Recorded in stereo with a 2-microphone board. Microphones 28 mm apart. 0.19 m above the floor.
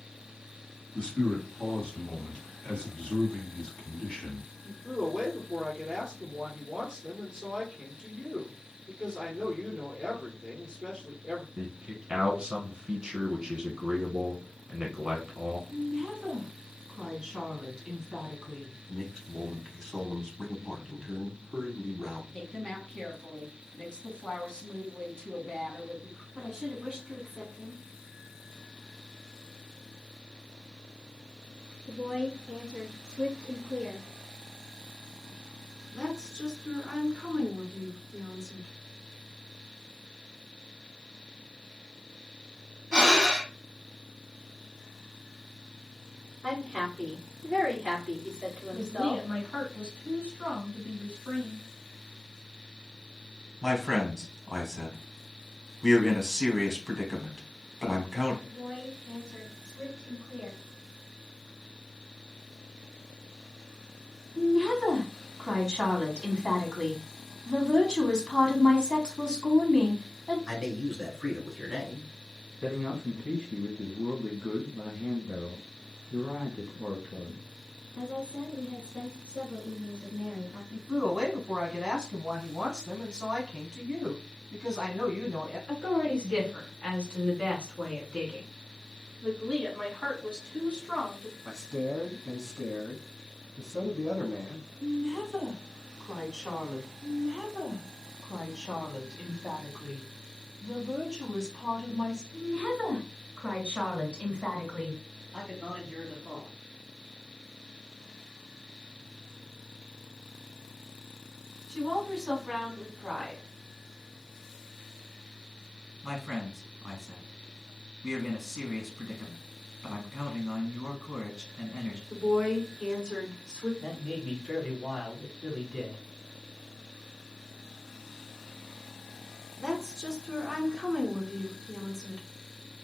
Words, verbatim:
The Spirit paused a moment, as observing his condition. He flew away before I could ask him why he wants them, and so I came to you. Because I know you know everything, especially everything. They pick out some feature which is agreeable and neglect all. Never, cried Charlotte emphatically. Next moment, he saw them spring apart and turn hurriedly round. Take them out carefully. Mix the flour smoothly to a batter with the... But I should have wished to accept him. The boy answered, swift and clear. That's just where I'm coming with you, he answered. I'm happy, very happy, he said to himself. Yet my heart was too strong to be restrained. My friends, I said, we are in a serious predicament, but I'm counting. The boy answered, swift and clear. Never, cried Charlotte emphatically. The virtuous part of my sex will scorn me. And I may use that freedom with your name. Setting out temptation with his worldly goods by a hand barrel derived its oratory. As I said, we had spent several evenings of marriage. He flew away before I could ask him why he wants them, and so I came to you. Because I know you know it. Authorities differ as to the best way of digging. With Leah, my heart was too strong to... I stared and stared. And so did the other man. Never, cried Charlotte. Never, cried Charlotte emphatically. The virtuous part of my... Never, cried Charlotte emphatically. I could not endure the thought. She walled herself round with pride. My friends, I said, we are in a serious predicament, but I'm counting on your courage and energy. The boy answered swiftly. That made me fairly wild, it really did. That's just where I'm coming with you, he answered.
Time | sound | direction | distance
0.9 | a man speaking | 40° left (ahead or behind) | 2 m
4.6 | a man speaking | 10° left (ahead or behind) | 2.5 m
11.6 | a man speaking | 25° right (ahead or behind) | 1.3 m
15.7 | a woman speaking | 15° right (ahead or behind) | 2 m
18.9 | a man speaking | 20° left (ahead or behind) | 1.0 m
22.3 | a woman speaking | 35° left (ahead or behind) | 1.3 m
26.4 | a woman speaking | 5° left (ahead or behind) | 1.4 m
31.9 | a woman speaking | 20° right (ahead or behind) | 2.5 m
35.9 | a woman speaking | 15° right (ahead or behind) | 2.5 m
42.9 | breathing | 15° left (ahead or behind) | 2.5 m
46.4 | a woman speaking | 10° left (ahead or behind) | 2.5 m
48.7 | a woman speaking | 45° left (ahead or behind) | 1.9 m
53.6 | a man speaking | centre (ahead or behind) | 1.0 m
58.5 | a woman speaking | 20° left (ahead or behind) | 1.2 m
64.4 | a woman speaking | 25° left (ahead or behind) | 1.1 m
70.5 | a man speaking | 10° right (ahead or behind) | 1.7 m
72.6 | a man speaking | 15° right (ahead or behind) | 1.7 m
78.0 | a woman speaking | 35° left (ahead or behind) | 1.9 m
80.7 | a man speaking | 25° right (ahead or behind) | 1.1 m
85.7 | a woman speaking | 35° left (ahead or behind) | 1.8 m
89.2 | a woman speaking | 40° left (ahead or behind) | 1.8 m
91.5 | a man speaking | 20° right (ahead or behind) | 1.1 m
94.8 | a woman speaking | 5° left (ahead or behind) | 1.1 m
97.0 | a woman speaking | 20° left (ahead or behind) | 1.0 m
102.3 | a woman speaking | 45° left (ahead or behind) | 2 m
105.3 | a man speaking | 30° left (ahead or behind) | 1.1 m
111.7 | a woman speaking | 5° left (ahead or behind) | 1.1 m
116.0 | a man speaking | centre (ahead or behind) | 1.8 m
122.1 | a woman speaking | 20° left (ahead or behind) | 1.5 m
123.8 | a man speaking | 25° left (ahead or behind) | 1.2 m
129.6 | a woman speaking | 10° left (ahead or behind) | 1.6 m